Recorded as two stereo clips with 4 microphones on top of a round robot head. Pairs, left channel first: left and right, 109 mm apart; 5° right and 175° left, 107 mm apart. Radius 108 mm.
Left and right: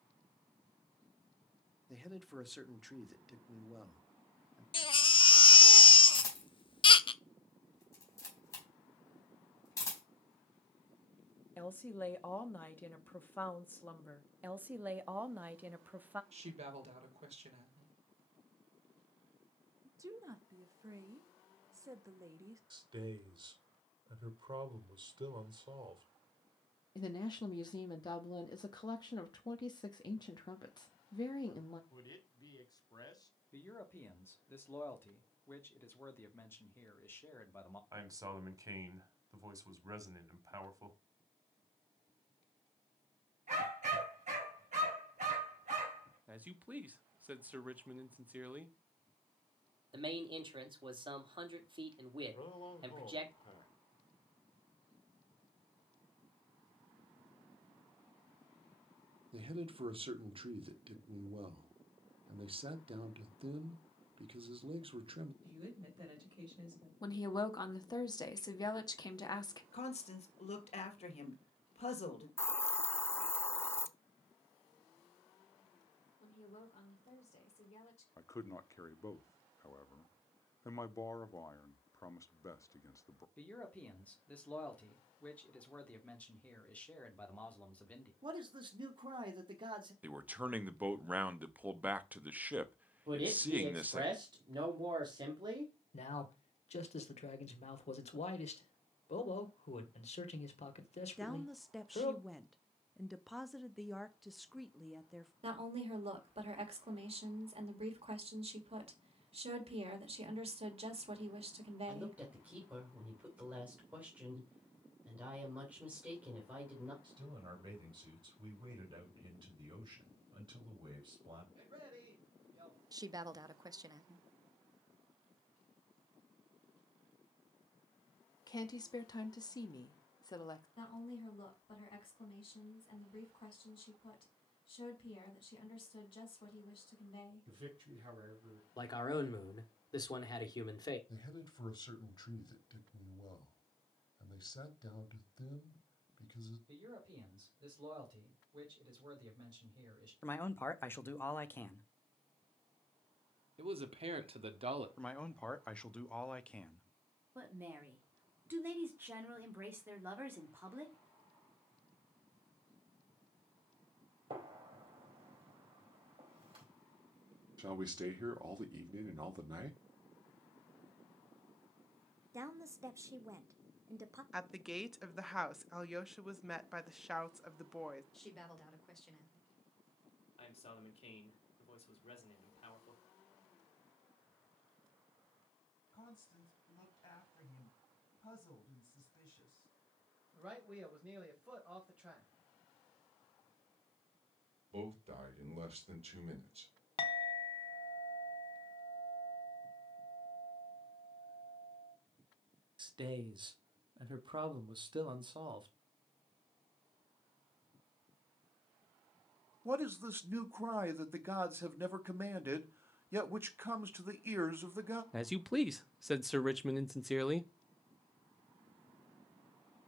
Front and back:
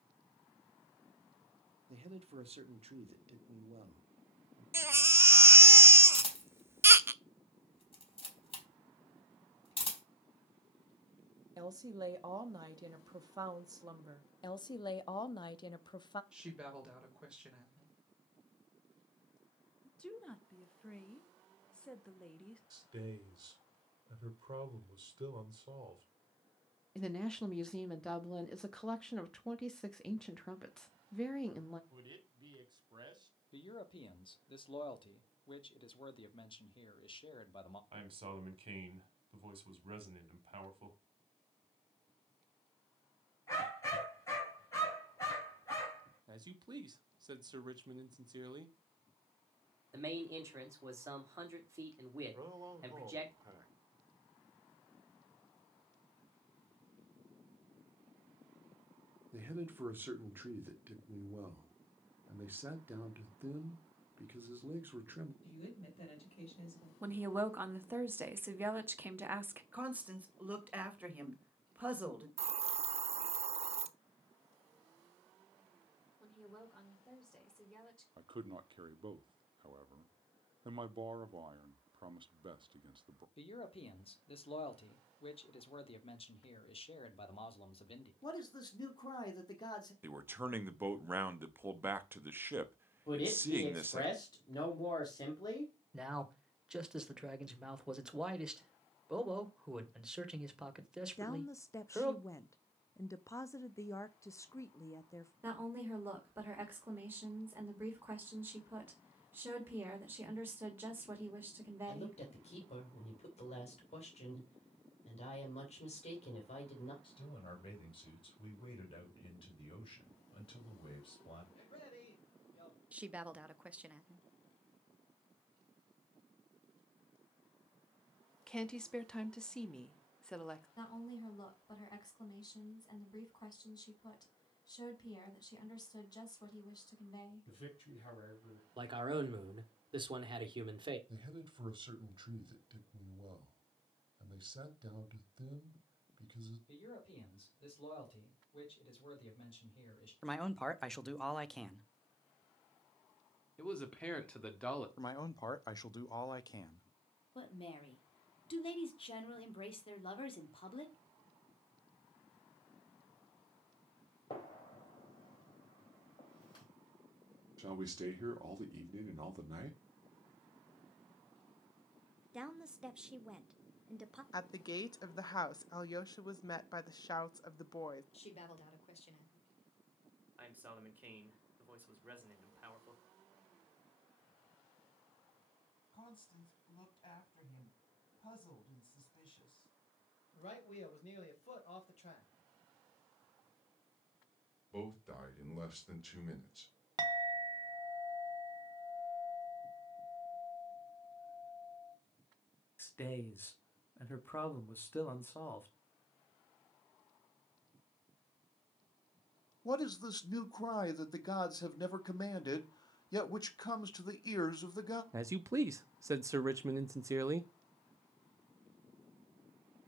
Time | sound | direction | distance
1.9 | a man speaking | straight behind | 1.3 m
4.7 | a baby crying | 115° left | 0.7 m
6.1 | a camera shutter | 25° left | 4 m
11.6 | a woman speaking | 150° left | 1.3 m
14.4 | a woman speaking | 20° right | 0.7 m
16.3 | a woman speaking | 100° right | 2.5 m
19.9 | a woman speaking | 75° right | 1.3 m
22.7 | a man speaking | 130° right | 2.5 m
26.9 | a woman speaking | 80° left | 1.1 m
31.9 | a man speaking | 135° left | 2.5 m
33.5 | a man speaking | 20° left | 1.4 m
37.9 | a man speaking | 145° right | 2 m
43.5 | a dog barking | 70° right | 3 m
46.3 | a man speaking | 160° right | 1.3 m
49.9 | a man speaking | 120° right | 2 m
52.3 | a man speaking | 125° left | 2.5 m
59.3 | a man speaking | 110° right | 1.5 m
65.4 | a woman speaking | 40° right | 4 m
67.0 | a woman speaking | 115° left | 1.5 m
69.7 | a woman speaking | 100° left | 2.5 m
72.4 | a hiss | 160° left | 0.8 m
76.2 | a woman speaking | 80° left | 2.5 m
78.2 | a man speaking | 145° left | 1.0 m
83.4 | a man speaking | 15° left | 1.6 m
88.2 | a man speaking | 50° right | 1.4 m
90.0 | a man speaking | 145° right | 1.0 m
93.1 | a man speaking | 50° right | 2 m
95.9 | a man speaking | 95° left | 2 m
101.2 | a woman speaking | straight ahead | 0.7 m
105.4 | a woman speaking | 110° right | 2.5 m
111.9 | a woman speaking | 15° right | 3.5 m
117.0 | a man speaking | 45° right | 4.5 m
121.5 | a man speaking | 45° right | 4 m
122.9 | a woman speaking | 110° right | 0.8 m
128.5 | a woman speaking | 75° left | 1.4 m
130.8 | a woman speaking | 45° left | 4 m
137.5 | a man speaking | 45° right | 4.5 m
138.8 | a man speaking | 140° left | 1.8 m
141.1 | a man speaking | 135° left | 2 m
146.7 | a man speaking | 40° right | 4 m
150.2 | a man speaking | 80° left | 0.9 m
153.6 | a man speaking | 80° right | 1.4 m
155.0 | a man speaking | 15° left | 0.7 m
157.3 | a woman speaking | 20° right | 2 m
164.3 | a gunshot | 50° right | 4 m
167.6 | a man speaking | 135° right | 1.3 m
172.3 | a woman speaking | 110° right | 1.2 m
174.3 | a woman speaking | 5° right | 0.7 m
178.1 | a woman speaking | 5° left | 2.5 m
180.4 | a man speaking | 105° left | 3 m
185.9 | a woman speaking | 40° left | 4.5 m
190.3 | a man speaking | 10° right | 3 m
194.7 | a man speaking | 95° right | 3 m
197.0 | a clink | 125° left | 1.4 m
202.8 | a man speaking | 65° right | 1.4 m
209.7 | a man speaking | 30° right | 1.2 m
215.1 | a man speaking | 175° right | 0.6 m